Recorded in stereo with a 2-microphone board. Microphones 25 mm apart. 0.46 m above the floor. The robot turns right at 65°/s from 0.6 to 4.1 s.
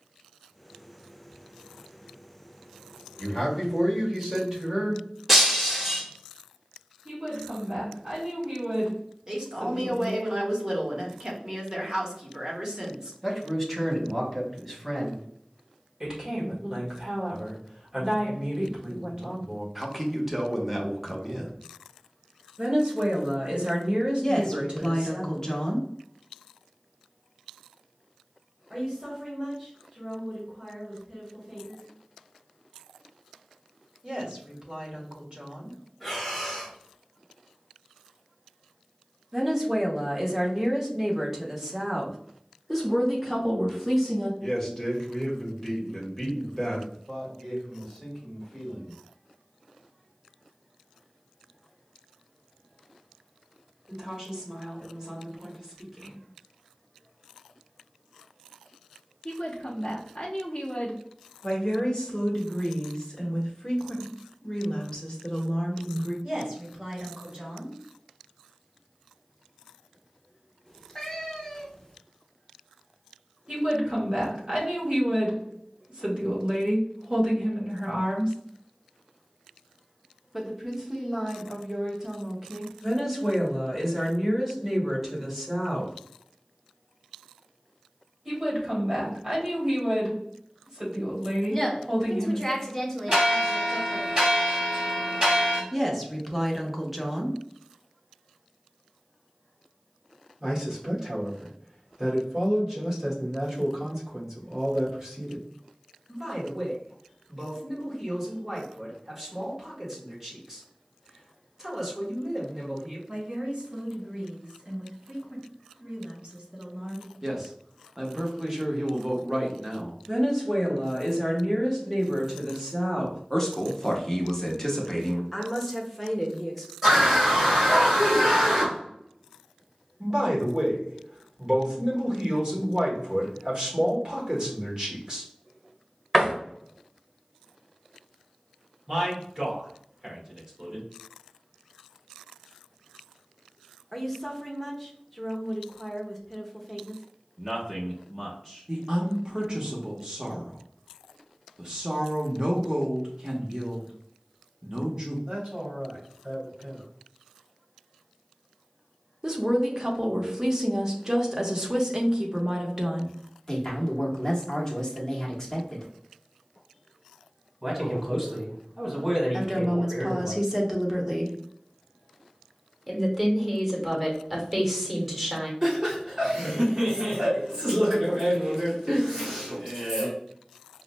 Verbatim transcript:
You have before you, he said to her. He would come back. I knew he would. They stole me away when I was little and have kept me as their housekeeper ever since. Dr. Bruce turned and walked up to his friend. It came at length, however, and I immediately went on board. How can you tell when that will come in? Venezuela is our nearest yes, neighbor to replied Uncle John. Are you suffering much? Jerome would inquire with pitiful faintness. Yes, replied Uncle John. Venezuela is our nearest neighbor to the south. This worthy couple were fleecing us. Yes, Dick, we have been beaten and beaten bad. The thought gave him a sinking feeling. Natasha smiled and was on the point of speaking. He would come back. I knew he would. By very slow degrees and with frequent relapses that alarmed and grieved. Yes, replied Uncle John. He would come back. I knew he would, said the old lady, holding him in her arms. But the princely line of Yoritomo came. Venezuela is our nearest neighbor to the south. He would come back. I knew he would, said the old lady, no, holding him. No, which were accidentally. Yes, replied Uncle John. I suspect, however, that it followed just as the natural consequence of all that preceded. By the way, both Nimbleheels and Whitefoot have small pockets in their cheeks. Tell us where you live, Nimbleheel. By very slow degrees and with frequent relapses that alarm. Yes, I'm perfectly sure he will vote right now. Venezuela is our nearest neighbor to the south. Erskine thought he was anticipating. I must have fainted, he explained. By the way, both Nimbleheels and Whitefoot have small pockets in their cheeks. My God, Harrington exploded. Are you suffering much? Jerome would inquire with pitiful faintness. Nothing much. The unpurchasable sorrow. The sorrow no gold can gild, no jewel. That's all right. I have a pen. This worthy couple were fleecing us just as a Swiss innkeeper might have done. They found the work less arduous than they had expected. Watching him closely, I was aware that he After a moment's pause, he said deliberately. In the thin haze above it, a face seemed to shine. This is looking around over there. Yeah.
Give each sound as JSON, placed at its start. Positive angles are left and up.
{"t": 3.2, "sound": "a man speaking", "azimuth_deg": 140, "distance_m": 1.6}
{"t": 5.3, "sound": "breaking glass", "side_deg": -10, "distance_m": 0.8}
{"t": 7.0, "sound": "a woman speaking", "side_deg": -45, "distance_m": 2.0}
{"t": 9.3, "sound": "a man speaking", "side_deg": -35, "distance_m": 1.0}
{"t": 13.2, "sound": "a man speaking", "side_deg": -5, "distance_m": 1.8}
{"t": 16.0, "sound": "a woman speaking", "side_deg": -30, "distance_m": 1.4}
{"t": 19.8, "sound": "a man speaking", "side_deg": -10, "distance_m": 0.8}
{"t": 22.6, "sound": "a woman speaking", "side_deg": -50, "distance_m": 1.3}
{"t": 24.2, "sound": "a woman speaking", "side_deg": 15, "distance_m": 0.9}
{"t": 28.7, "sound": "a woman speaking", "side_deg": 0, "distance_m": 1.5}
{"t": 34.0, "sound": "a woman speaking", "side_deg": -35, "distance_m": 1.5}
{"t": 36.0, "sound": "breathing", "side_deg": -10, "distance_m": 1.5}
{"t": 39.3, "sound": "a woman speaking", "side_deg": -15, "distance_m": 0.9}
{"t": 42.7, "sound": "a woman speaking", "side_deg": 0, "distance_m": 1.8}
{"t": 44.4, "sound": "a man speaking", "side_deg": 15, "distance_m": 1.3}
{"t": 46.9, "sound": "a man speaking", "side_deg": 0, "distance_m": 1.4}
{"t": 53.9, "sound": "a woman speaking", "side_deg": -20, "distance_m": 1.1}
{"t": 59.2, "sound": "a woman speaking", "side_deg": 30, "distance_m": 0.7}
{"t": 61.4, "sound": "a woman speaking", "side_deg": 30, "distance_m": 1.1}
{"t": 66.2, "sound": "a woman speaking", "side_deg": -45, "distance_m": 1.9}
{"t": 70.7, "sound": "a cat meowing", "side_deg": 20, "distance_m": 1.0}
{"t": 73.5, "sound": "a woman speaking", "side_deg": -45, "distance_m": 2.0}
{"t": 80.3, "sound": "a woman speaking", "side_deg": -25, "distance_m": 0.9}
{"t": 82.8, "sound": "a woman speaking", "side_deg": -15, "distance_m": 1.9}
{"t": 88.2, "sound": "a woman speaking", "side_deg": -20, "distance_m": 2.0}
{"t": 91.5, "sound": "a woman speaking", "side_deg": 10, "distance_m": 1.4}
{"t": 93.1, "sound": "a bell", "side_deg": -45, "distance_m": 2.0}
{"t": 95.7, "sound": "a woman speaking", "side_deg": -5, "distance_m": 0.8}
{"t": 100.4, "sound": "a man speaking", "side_deg": -25, "distance_m": 2.0}
{"t": 106.1, "sound": "a man speaking", "side_deg": -20, "distance_m": 1.3}
{"t": 113.1, "sound": "a woman speaking", "side_deg": -45, "distance_m": 1.9}
{"t": 117.2, "sound": "a man speaking", "side_deg": -20, "distance_m": 0.8}
{"t": 120.1, "sound": "a woman speaking", "side_deg": -15, "distance_m": 1.0}
{"t": 123.3, "sound": "a man speaking", "side_deg": 15, "distance_m": 0.9}
{"t": 125.3, "sound": "a woman speaking", "side_deg": 0, "distance_m": 1.0}
{"t": 126.8, "sound": "a scream", "side_deg": -5, "distance_m": 2.0}
{"t": 130.0, "sound": "a man speaking", "side_deg": -30, "distance_m": 1.2}
{"t": 136.1, "sound": "a door slam", "side_deg": 5, "distance_m": 1.1}
{"t": 138.9, "sound": "a man speaking", "side_deg": -25, "distance_m": 1.9}
{"t": 143.9, "sound": "a woman speaking", "side_deg": 0, "distance_m": 0.9}
{"t": 147.4, "sound": "a man speaking", "side_deg": -5, "distance_m": 0.8}
{"t": 148.7, "sound": "a woman speaking", "side_deg": -30, "distance_m": 0.8}
{"t": 155.3, "sound": "a man speaking", "side_deg": -40, "distance_m": 2.0}
{"t": 159.2, "sound": "a woman speaking", "side_deg": -30, "distance_m": 0.8}
{"t": 163.5, "sound": "a man speaking", "side_deg": 15, "distance_m": 1.1}
{"t": 167.6, "sound": "a man speaking", "side_deg": -10, "distance_m": 1.5}
{"t": 169.3, "sound": "a woman speaking", "side_deg": -20, "distance_m": 0.9}
{"t": 172.9, "sound": "a woman speaking", "side_deg": -5, "distance_m": 1.1}
{"t": 175.6, "sound": "laughter", "side_deg": -30, "distance_m": 1.5}